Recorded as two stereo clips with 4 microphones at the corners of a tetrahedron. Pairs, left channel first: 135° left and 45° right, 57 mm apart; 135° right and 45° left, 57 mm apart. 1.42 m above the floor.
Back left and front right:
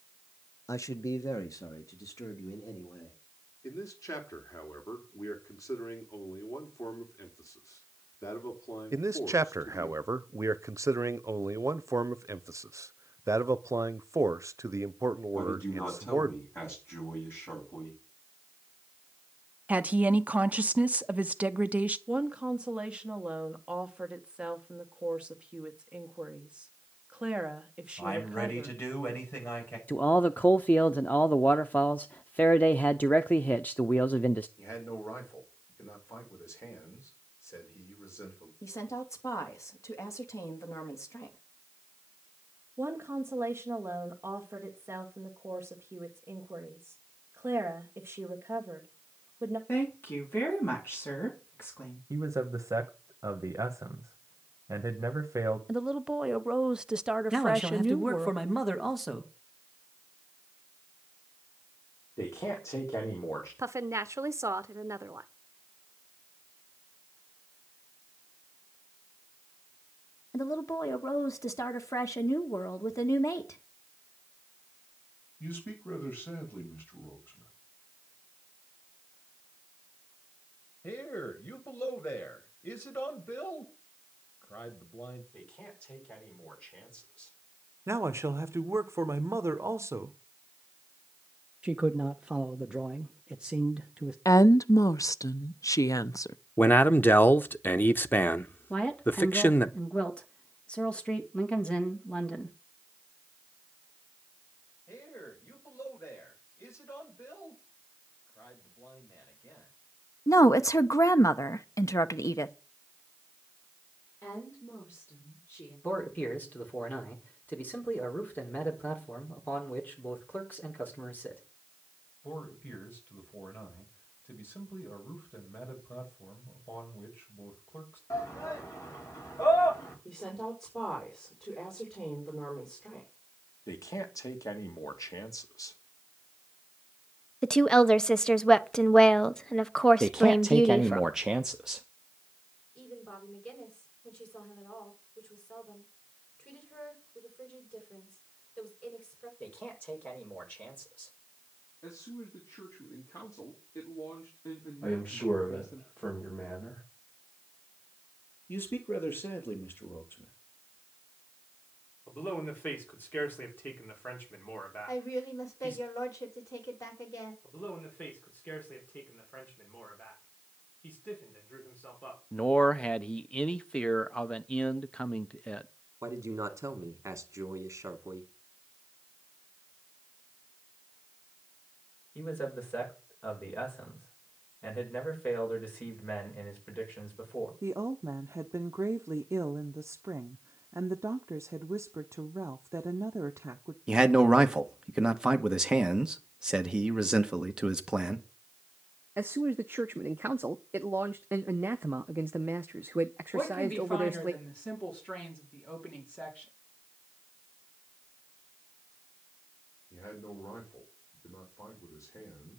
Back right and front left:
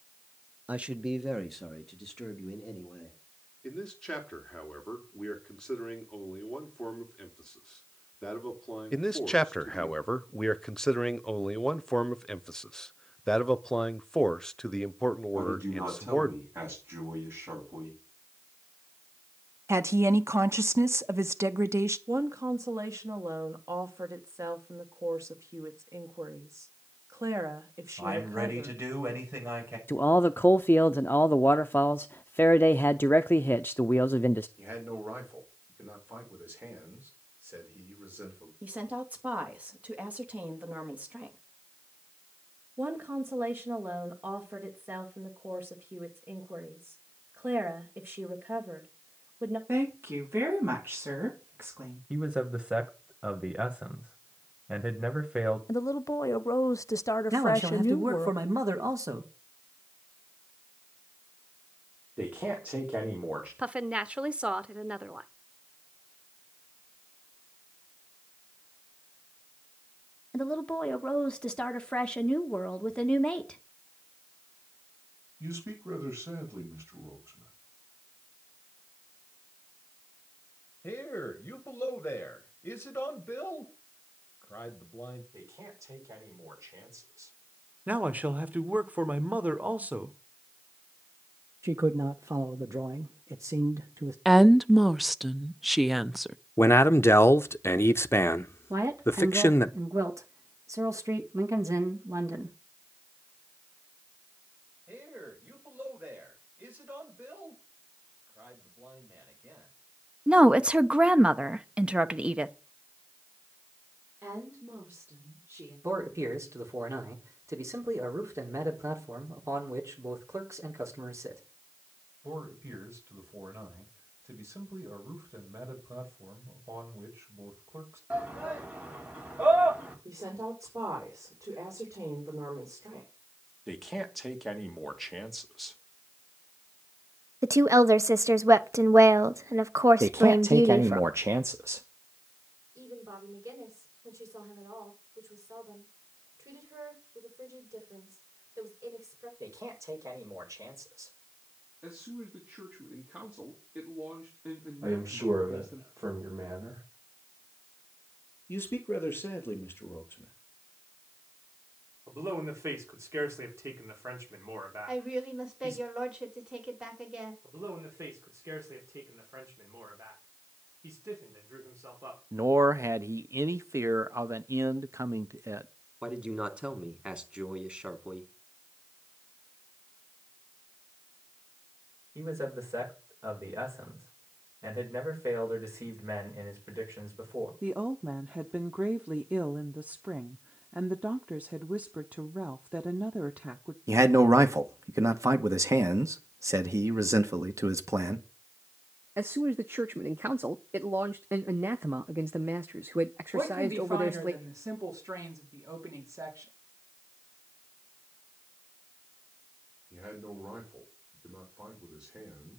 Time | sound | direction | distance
0.7 | a man speaking | 105° left | 0.7 m
3.6 | a man speaking | 150° left | 3 m
8.9 | a man speaking | 55° right | 0.7 m
15.3 | a man speaking | 90° left | 8.5 m
19.7 | a woman speaking | 15° left | 1.1 m
22.1 | a woman speaking | 25° left | 1.8 m
28.0 | a man speaking | 90° left | 6 m
29.9 | a man speaking | 175° right | 0.5 m
34.6 | a man speaking | 100° left | 5.5 m
38.6 | a woman speaking | 110° left | 2.5 m
42.8 | a woman speaking | straight ahead | 1.8 m
49.7 | a woman speaking | 90° left | 3.5 m
52.1 | a man speaking | 25° right | 1.3 m
55.7 | a woman speaking | 120° right | 0.6 m
57.3 | a man speaking | 45° left | 1.9 m
62.2 | a man speaking | 110° left | 3.5 m
63.6 | a woman speaking | 20° right | 0.9 m
70.3 | a woman speaking | 155° left | 1.3 m
75.4 | a man speaking | 80° left | 7.5 m
80.8 | a man speaking | 170° left | 1.8 m
85.3 | a man speaking | 70° left | 7.5 m
87.9 | a man speaking | 15° right | 1.1 m
91.6 | a man speaking | 30° left | 0.8 m
94.2 | a woman speaking | 135° left | 0.6 m
96.6 | a man speaking | 175° right | 0.6 m
98.7 | a woman speaking | 60° left | 2 m
104.9 | a man speaking | 100° left | 6.5 m
110.3 | a woman speaking | 115° left | 0.9 m
114.2 | a woman speaking | 95° left | 5 m
115.8 | a man speaking | 75° left | 4 m
122.2 | a man speaking | 85° left | 5.5 m
128.1 | a shout | 110° left | 4.5 m
130.1 | a woman speaking | 60° left | 5 m
133.7 | a man speaking | 135° left | 1.9 m
137.4 | a woman speaking | 55° left | 0.9 m
140.0 | a man speaking | 30° left | 0.6 m
142.8 | a woman speaking | 70° left | 7.5 m
149.4 | a man speaking | 70° left | 5 m
151.8 | a man speaking | 110° left | 3.5 m
154.8 | a man speaking | 70° left | 5 m
158.5 | a man speaking | straight behind | 3 m
162.1 | a man speaking | 80° left | 4.5 m
164.9 | a woman speaking | 120° left | 4 m
167.4 | a man speaking | 75° left | 4.5 m
172.3 | a man speaking | 65° left | 0.7 m
176.0 | a man speaking | 20° right | 2 m
182.2 | a man speaking | 75° left | 7 m
187.6 | a woman speaking | 15° right | 0.7 m
193.9 | a man speaking | 30° left | 1.0 m
199.2 | a man speaking | 5° left | 0.5 m
203.3 | a woman speaking | 70° left | 4 m
209.9 | a man speaking | 115° left | 4.5 m